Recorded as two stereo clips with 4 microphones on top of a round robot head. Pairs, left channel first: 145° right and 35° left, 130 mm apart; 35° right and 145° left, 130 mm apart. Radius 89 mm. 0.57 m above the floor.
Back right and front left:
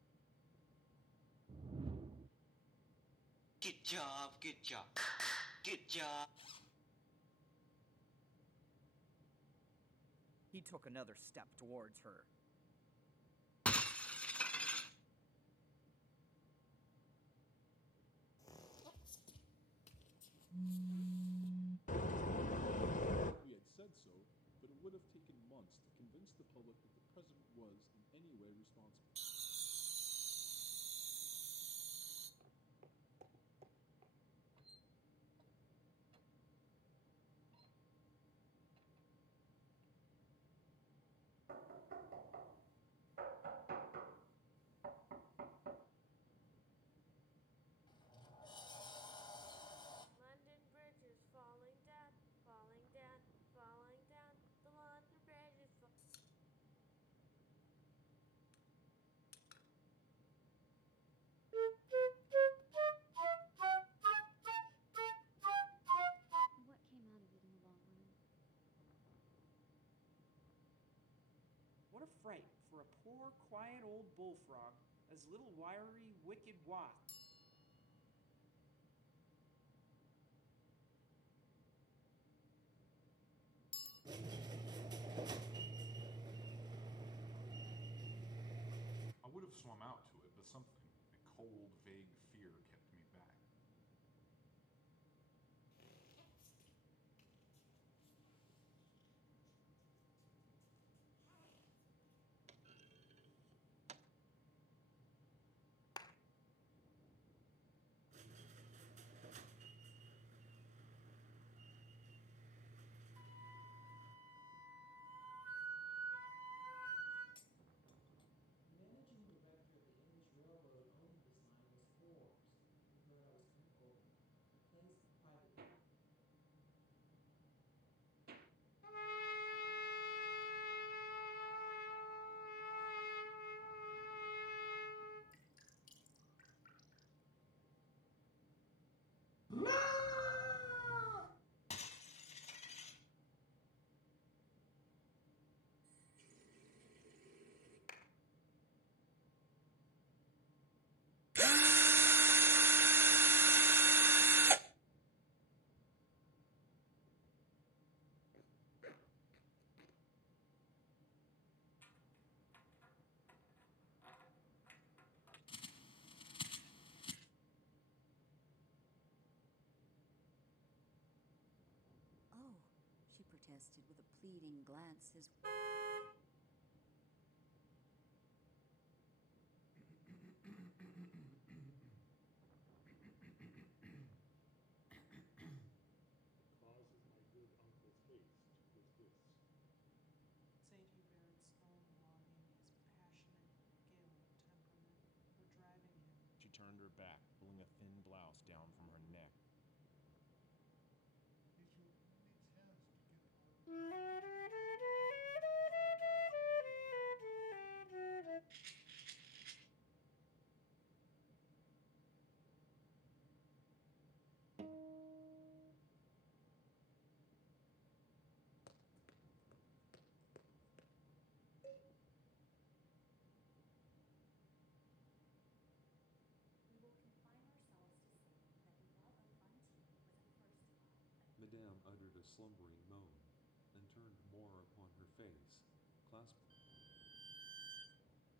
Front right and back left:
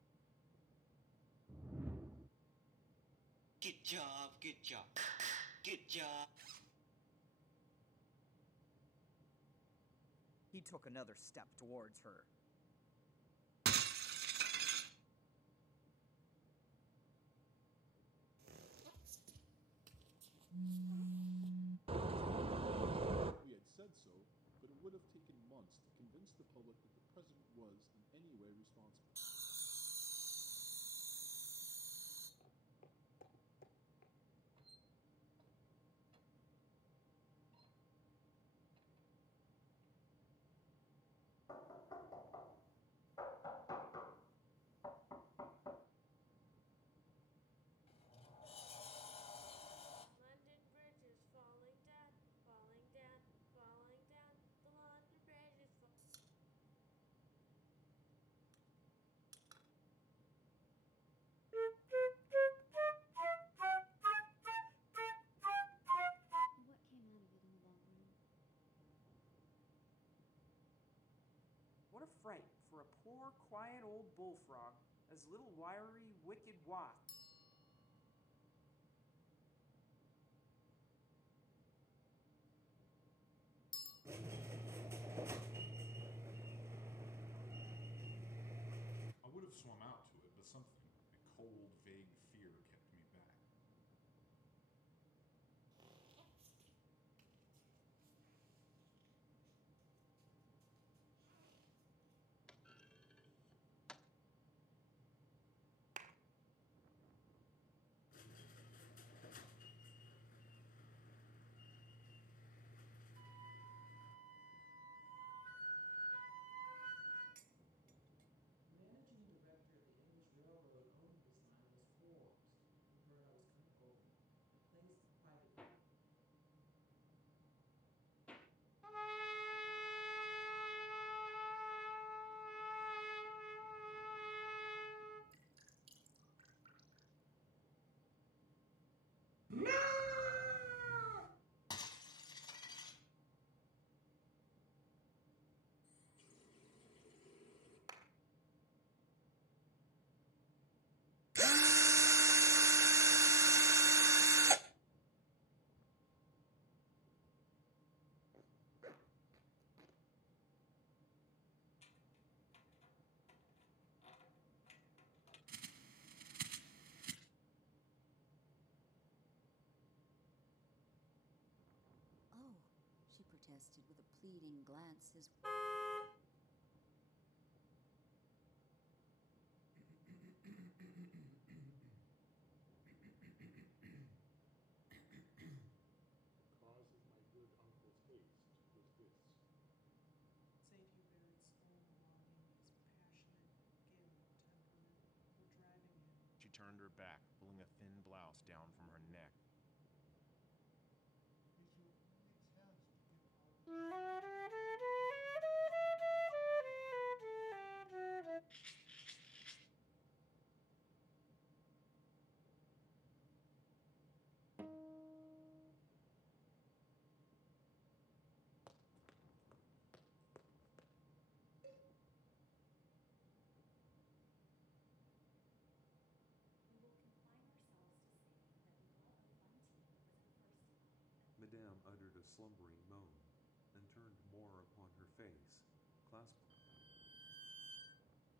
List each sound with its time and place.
1.5 s a whoosh: 70° left, 0.7 m
3.6 s singing: 130° left, 0.7 m
6.4 s a zipper: 165° left, 1.3 m
10.5 s a man speaking: 10° right, 0.6 m
13.7 s breaking glass: 135° left, 0.9 m
18.4 s footsteps: 150° left, 2.0 m; by 21.5 s 125° right, 1.2 m
20.5 s a pop: 130° left, 0.5 m
21.9 s a door slam: 170° right, 1.7 m
23.4 s a man speaking: 175° right, 1.3 m
29.1 s laughter: 75° left, 1.9 m
32.4 s footsteps: 10° left, 1.8 m; by 34.1 s 20° right, 1.9 m
34.6 s a squeak: 90° left, 1.6 m
41.5 s knocking: 30° left, 2 m
47.9 s a sliding door: 85° right, 2.5 m
50.2 s singing: 115° left, 1.7 m
56.0 s a pop: 150° right, 1.7 m
61.5 s a flute: 75° left, 0.5 m
66.6 s a woman speaking: 45° right, 1.4 m
71.9 s a woman speaking: 30° left, 2 m
77.1 s a bell: 95° right, 3.5 m
84.0 s a squeak: 80° left, 0.6 m
89.2 s a man speaking: 60° right, 4 m
95.7 s footsteps: 155° right, 3.5 m; by 102.2 s 140° left, 9.5 m
102.5 s a clunk: 45° left, 1.3 m
106.0 s a clap: 160° left, 1.5 m
108.1 s a squeak: 5° right, 1.4 m
113.2 s a flute: 115° left, 8 m
117.3 s cutlery clinking: 160° left, 1.6 m
118.7 s a woman speaking: 165° left, 7 m
125.6 s hammering: 45° left, 4.5 m
128.8 s a trumpet: 130° right, 3 m
135.3 s dripping: 170° right, 10 m
139.5 s a scream: 155° left, 5 m
141.7 s breaking glass: 100° right, 1.9 m
145.8 s a running tap: 15° left, 8.5 m
147.9 s a clap: 155° right, 2.5 m
151.3 s a drill: 95° left, 0.9 m
158.3 s a zipper: 150° right, 1.7 m
161.8 s scissors: 70° right, 1.8 m
165.5 s a bird: 160° left, 1.8 m
172.3 s a woman speaking: 95° left, 1.1 m
175.4 s a car horn: 50° left, 3.5 m
179.8 s a cough: 135° left, 5 m
186.4 s a man speaking: 165° right, 2.5 m
190.6 s a woman speaking: 50° right, 4.5 m
196.4 s a man speaking: 120° right, 0.9 m
201.6 s a man speaking: 25° left, 6 m
203.7 s a flute: 130° right, 0.7 m
208.5 s a rattle: 45° left, 4.5 m
214.6 s a guitar: 65° left, 1.9 m
218.7 s running footsteps: 135° right, 2.5 m; by 220.9 s 100° right, 1.9 m
221.6 s a cowbell: 145° left, 9 m
226.7 s a woman speaking: 110° left, 9.5 m
231.4 s a man speaking: 105° right, 1.9 m
236.5 s a violin: 90° left, 8.5 m